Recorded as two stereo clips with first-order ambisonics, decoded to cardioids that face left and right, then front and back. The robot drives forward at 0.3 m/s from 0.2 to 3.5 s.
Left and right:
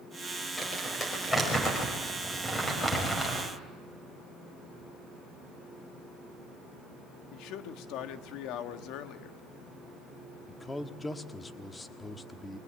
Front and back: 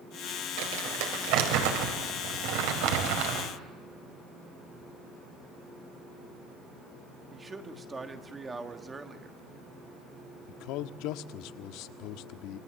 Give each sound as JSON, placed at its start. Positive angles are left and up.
{"t": 0.6, "sound": "crumpling", "azimuth_deg": 175, "distance_m": 4.5}
{"t": 7.3, "sound": "a man speaking", "azimuth_deg": 105, "distance_m": 1.5}
{"t": 10.5, "sound": "a man speaking", "azimuth_deg": 10, "distance_m": 1.4}